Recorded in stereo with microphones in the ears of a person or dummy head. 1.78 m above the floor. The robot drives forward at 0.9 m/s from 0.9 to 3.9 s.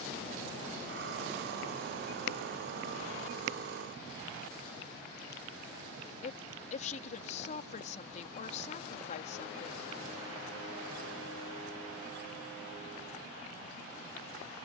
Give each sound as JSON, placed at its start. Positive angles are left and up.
{"t": 6.2, "sound": "a woman speaking", "side_deg": 40}